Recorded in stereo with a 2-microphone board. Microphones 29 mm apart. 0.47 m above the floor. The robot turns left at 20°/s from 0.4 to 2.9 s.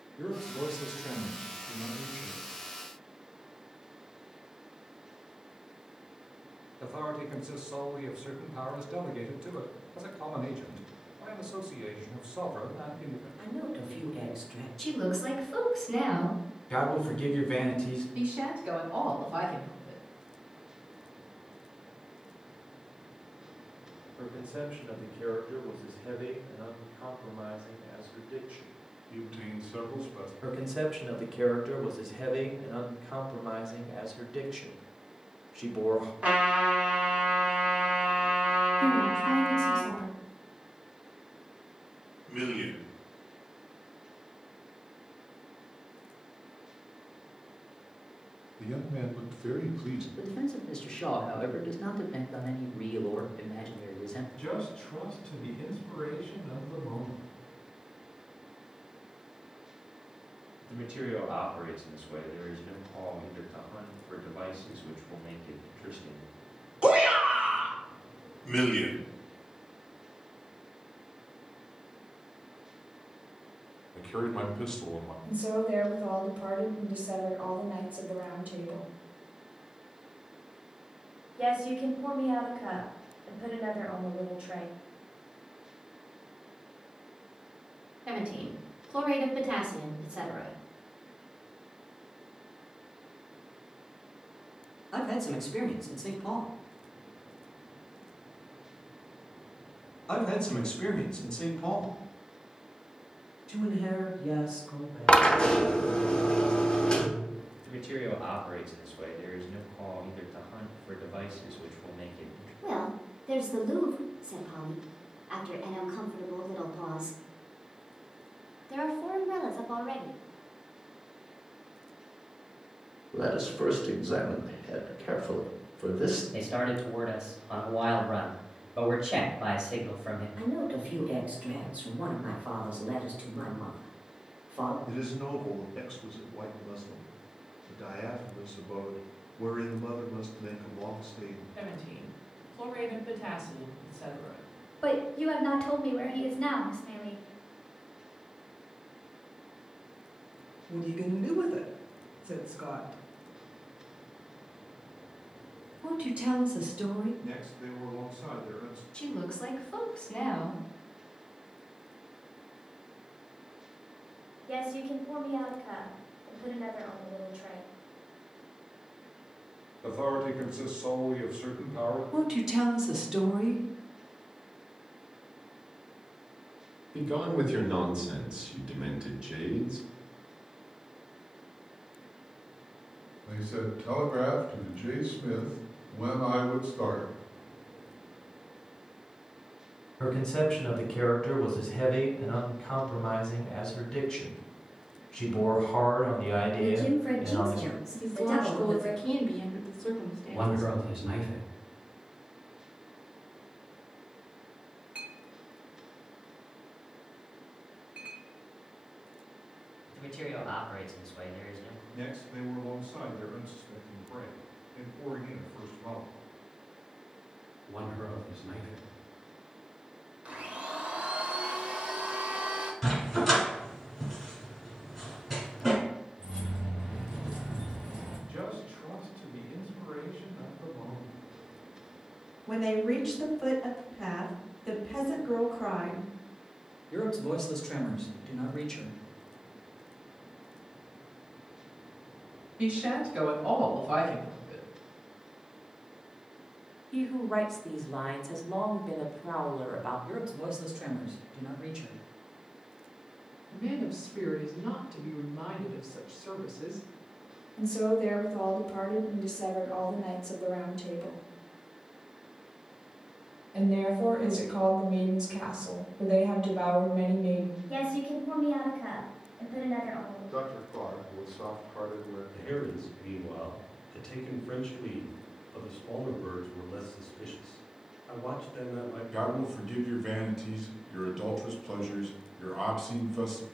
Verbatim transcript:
Europe's voiceless tremors do not reach her. Authority consists solely of certain powers delegated to it as a common agent by an association of sovereign and independent. I note a few extracts. She looks like folks now. God will forgive your vanities. He shan't go at all if I can help it. Her conception of the character was as heavy and uncompromising as her diction. He obtained several specimens. Her conception of the character was as heavy and uncompromising as her diction. She bore. Oh, Million. The young man looked very pleased. The defense of Mister Shaw, however, does not depend on any real or imaginary resentment. Just trust to the inspiration of the moment. The material operates in this way. There is no call either to hunt for devices which will make it interesting. Million. I carried my pistol in my... And so therewithal departed and dissevered all the knights of the Round Table. Yes, you can pour me out a cup and put another on the little tray. Hematine, chlorate of potassium, et cetera. I've had some experience in Saint Paul. I've had some experience in Saint Paul. To inherit, yes, go back. The material operates in this way. There is no call either to hunt for devices which will make it. Well, there's the Louvre, said Polly, after an uncomfortable little pause. There are four umbrellas up already. Let us first examine the head carefully. For this... They started toward us on a wild run, but were checked by a signal from him. I note a few extracts from one of my father's letters to my mother. Father? It is noble, exquisite white muslin, the diaphanous abode, wherein the mother must make a long stay. Seventeen. Chlorate of potassium, et cetera. But you have not told me where he is now, Miss Mary. What are you going to do with it? Said Scott. Won't you tell us a story? Next, they were alongside their own. She looks like folks now. Yes, you can pour me out a cup and put another on the little tray. Authority consists solely of certain powers. Won't you tell us a story? Be gone with your nonsense, you demented jades. They said, telegraph to the J. Smith when I would start. Her conception of the character was as heavy and uncompromising as her diction. She bore hard on the idea and on the... He's logical as it can be under the circumstances. Wonder of his knifing. The material operates in this way. There is no... Next, they were alongside their unsuspecting prey and pouring in a first volley. Wonder of his knifing. Just trust to the inspiration of the moment. When they reached the foot of the path, the peasant girl cried. Europe's voiceless tremors do not reach her. He shan't go at all if I can help it. He who writes these lines has long been a prowler about Europe's voiceless tremors do not reach her. A man of spirit is not to be reminded of such services. And so therewithal departed and dissevered all the knights of the Round Table. And therefore is it called the Maiden's Castle, for they have devoured many maidens. Yes, you can pour me out a cup and put another on. Doctor Clark, with soft-hearted mirth. The herons, meanwhile, had taken French leave, but the smaller birds were less suspicious. I watched them at my... God will forgive your vanities, your adulterous pleasures, your obscene festivals.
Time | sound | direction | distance
0.2 | a man speaking | 5° right (ahead or behind) | 1.4 m
6.8 | a man speaking | 25° right (ahead or behind) | 0.8 m
13.4 | a woman speaking | 20° right (ahead or behind) | 1.1 m
14.8 | a woman speaking | 5° right (ahead or behind) | 2 m
16.7 | a man speaking | 30° left (ahead or behind) | 1.5 m
18.1 | a woman speaking | 50° right (ahead or behind) | 2 m
24.2 | a man speaking | 55° right (ahead or behind) | 1.7 m
29.1 | a man speaking | 30° right (ahead or behind) | 0.8 m
30.4 | a man speaking | 15° right (ahead or behind) | 0.8 m
36.2 | a trumpet | 55° right (ahead or behind) | 1.6 m
38.8 | a woman speaking | 20° left (ahead or behind) | 1.4 m
42.3 | a man speaking | 15° right (ahead or behind) | 1.4 m
48.6 | a man speaking | 20° right (ahead or behind) | 0.8 m
50.2 | a man speaking | 20° left (ahead or behind) | 0.7 m
54.4 | a man speaking | 25° left (ahead or behind) | 1.8 m
60.6 | a man speaking | 40° right (ahead or behind) | 2.0 m
66.8 | a shout | 40° right (ahead or behind) | 1.1 m
68.5 | a man speaking | centre (ahead or behind) | 0.7 m
74.0 | a man speaking | 20° left (ahead or behind) | 0.7 m
75.2 | a woman speaking | 65° right (ahead or behind) | 1.8 m
81.4 | a woman speaking | 45° right (ahead or behind) | 1.9 m
88.1 | a woman speaking | 35° right (ahead or behind) | 1.2 m
94.9 | a man speaking | 5° left (ahead or behind) | 0.7 m
100.1 | a man speaking | 25° left (ahead or behind) | 1.1 m
103.5 | a woman speaking | 30° right (ahead or behind) | 2 m
105.1 | a drill | 35° left (ahead or behind) | 0.7 m
107.6 | a man speaking | 20° right (ahead or behind) | 1.9 m
112.6 | a woman speaking | 30° right (ahead or behind) | 1.0 m
118.7 | a woman speaking | 15° right (ahead or behind) | 1.3 m
123.1 | a man speaking | 20° right (ahead or behind) | 1.4 m
126.3 | a man speaking | 25° right (ahead or behind) | 1.9 m
130.4 | a woman speaking | 55° right (ahead or behind) | 1.6 m
134.8 | a man speaking | 20° right (ahead or behind) | 1.5 m
141.6 | a woman speaking | 10° right (ahead or behind) | 1.5 m
144.8 | a woman speaking | 25° left (ahead or behind) | 1.4 m
150.7 | a woman speaking | 45° right (ahead or behind) | 1.1 m
155.8 | a woman speaking | 50° right (ahead or behind) | 1.3 m
157.2 | a man speaking | 30° right (ahead or behind) | 1.0 m
158.9 | a woman speaking | 40° left (ahead or behind) | 0.9 m
164.5 | a woman speaking | 40° right (ahead or behind) | 1.3 m
169.8 | a man speaking | 30° right (ahead or behind) | 1.7 m
172.1 | a woman speaking | 15° right (ahead or behind) | 0.8 m
176.9 | a man speaking | 35° right (ahead or behind) | 1.4 m
183.3 | a man speaking | 40° right (ahead or behind) | 1.9 m
190.0 | a man speaking | 20° left (ahead or behind) | 1.7 m
196.6 | a woman speaking | 15° right (ahead or behind) | 2 m
197.9 | a woman speaking | 10° left (ahead or behind) | 0.8 m
200.3 | a man speaking | 30° right (ahead or behind) | 2.5 m
204.9 | a clink | 60° right (ahead or behind) | 0.9 m
209.9 | a man speaking | 20° left (ahead or behind) | 1.2 m
211.9 | a man speaking | 40° right (ahead or behind) | 1.8 m
217.7 | a man speaking | 25° right (ahead or behind) | 1.2 m
220.2 | a blender | 50° right (ahead or behind) | 0.7 m
222.8 | a dog barking | 10° right (ahead or behind) | 1.6 m
226.2 | keys jangling | 30° right (ahead or behind) | 1.5 m
228.3 | a man speaking | 60° right (ahead or behind) | 2.0 m
232.5 | a woman speaking | 5° left (ahead or behind) | 1.2 m
236.9 | a man speaking | 15° left (ahead or behind) | 1.0 m
242.6 | a woman speaking | 40° right (ahead or behind) | 1.9 m
246.9 | a woman speaking | 10° left (ahead or behind) | 0.7 m
250.1 | a man speaking | 25° right (ahead or behind) | 0.9 m
253.5 | a woman speaking | 15° right (ahead or behind) | 1.9 m
257.6 | a woman speaking | 5° left (ahead or behind) | 1.3 m
263.5 | a woman speaking | 15° right (ahead or behind) | 1.6 m
267.7 | a woman speaking | 45° right (ahead or behind) | 2.5 m
270.3 | a man speaking | 10° right (ahead or behind) | 1.2 m
272.3 | a man speaking | 20° left (ahead or behind) | 1.1 m
279.1 | a man speaking | 10° right (ahead or behind) | 1.5 m